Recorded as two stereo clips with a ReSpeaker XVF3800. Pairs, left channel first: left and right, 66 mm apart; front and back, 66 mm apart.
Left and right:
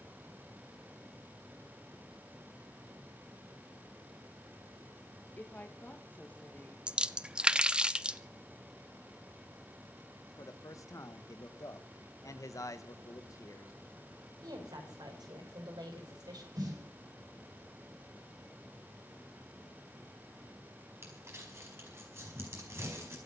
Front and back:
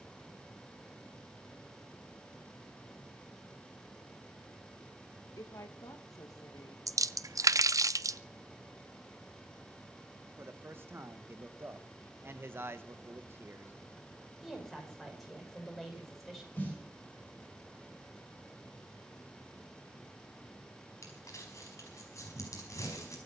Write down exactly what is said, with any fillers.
For the first time, he looked up, and his eyes were full of tears. Ian satisfied T X and delayed his suspicions.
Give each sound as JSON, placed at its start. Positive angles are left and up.
{"t": 5.4, "sound": "a woman speaking", "azimuth_deg": 25, "distance_m": 2.5}
{"t": 6.9, "sound": "a splash", "azimuth_deg": -165, "distance_m": 0.5}
{"t": 10.4, "sound": "a man speaking", "azimuth_deg": 125, "distance_m": 1.5}
{"t": 14.4, "sound": "a woman speaking", "azimuth_deg": -90, "distance_m": 6.0}
{"t": 16.6, "sound": "a snare drum", "azimuth_deg": -65, "distance_m": 7.5}
{"t": 21.0, "sound": "crumpling", "azimuth_deg": -40, "distance_m": 4.5}